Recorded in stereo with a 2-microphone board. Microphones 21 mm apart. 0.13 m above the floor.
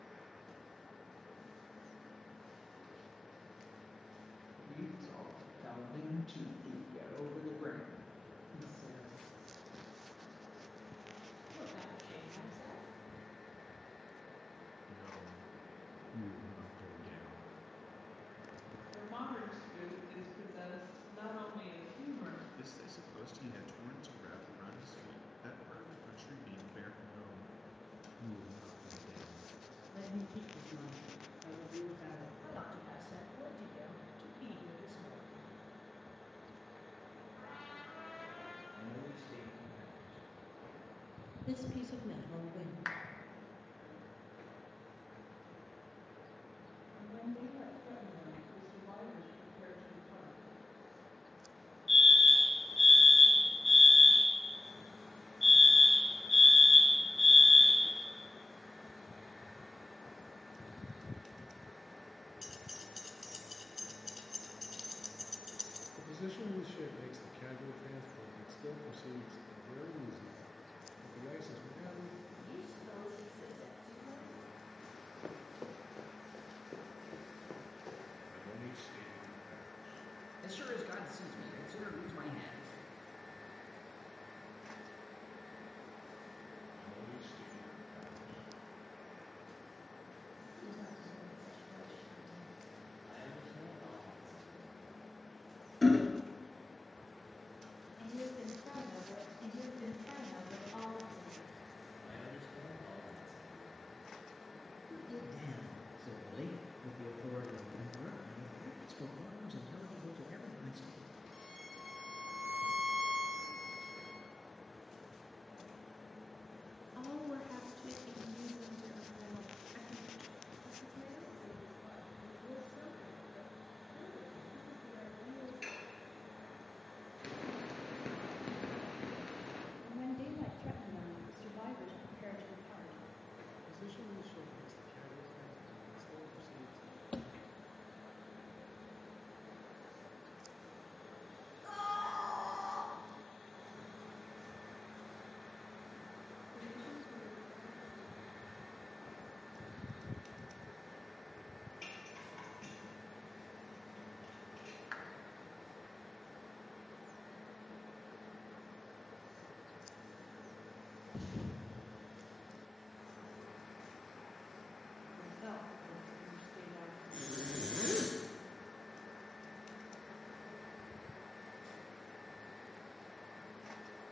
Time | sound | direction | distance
4.6 | a woman speaking | 5° right (ahead or behind) | 4.5 m
11.5 | a man speaking | 40° left (ahead or behind) | 5 m
14.9 | a man speaking | 15° left (ahead or behind) | 1.2 m
18.9 | a woman speaking | 70° right (ahead or behind) | 4 m
22.6 | a man speaking | 15° right (ahead or behind) | 1.3 m
27.0 | a man speaking | 20° right (ahead or behind) | 1.0 m
29.9 | a man speaking | 10° right (ahead or behind) | 1.6 m
32.4 | a man speaking | centre (ahead or behind) | 4 m
37.4 | a trumpet | 60° right (ahead or behind) | 5.5 m
38.7 | a man speaking | 45° left (ahead or behind) | 1.3 m
41.5 | a woman speaking | 10° right (ahead or behind) | 2.5 m
42.9 | a clap | 15° right (ahead or behind) | 1.3 m
47.0 | a woman speaking | 75° right (ahead or behind) | 4.5 m
51.9 | a fire alarm | 15° right (ahead or behind) | 3.5 m
62.4 | keys jangling | 35° right (ahead or behind) | 0.9 m
66.0 | a man speaking | 45° right (ahead or behind) | 1.5 m
72.3 | a woman speaking | 25° left (ahead or behind) | 4 m
74.8 | running footsteps | 70° right (ahead or behind) | 1.6 m
78.3 | a man speaking | centre (ahead or behind) | 1.9 m
80.4 | a man speaking | 15° right (ahead or behind) | 2 m
86.7 | a man speaking | 70° right (ahead or behind) | 4 m
90.6 | a woman speaking | 25° left (ahead or behind) | 4.5 m
93.0 | a man speaking | 40° right (ahead or behind) | 3 m
95.8 | hammering | 5° right (ahead or behind) | 0.6 m
98.0 | a woman speaking | 30° left (ahead or behind) | 2.5 m
99.4 | a woman speaking | 50° right (ahead or behind) | 5.5 m
102.0 | a man speaking | 5° left (ahead or behind) | 5.5 m
104.9 | a man speaking | 45° right (ahead or behind) | 2 m
111.3 | a violin | 10° left (ahead or behind) | 3.5 m
117.0 | a woman speaking | 35° right (ahead or behind) | 1.8 m
120.8 | a woman speaking | 45° left (ahead or behind) | 1.9 m
125.6 | dishes clattering | 25° right (ahead or behind) | 1.5 m
127.2 | a pop | 55° left (ahead or behind) | 2.0 m
129.8 | a woman speaking | 50° right (ahead or behind) | 2 m
133.6 | a man speaking | 25° right (ahead or behind) | 1.4 m
137.1 | a thud | 70° left (ahead or behind) | 0.7 m
141.6 | a scream | 15° left (ahead or behind) | 3 m
146.5 | a woman speaking | 45° left (ahead or behind) | 2 m
151.8 | a rattle | 40° left (ahead or behind) | 3.5 m
154.9 | a clap | 25° right (ahead or behind) | 1.4 m
161.1 | a thud | 10° right (ahead or behind) | 2 m
165.1 | a woman speaking | 55° right (ahead or behind) | 2.5 m
167.1 | a zipper | 60° left (ahead or behind) | 2.0 m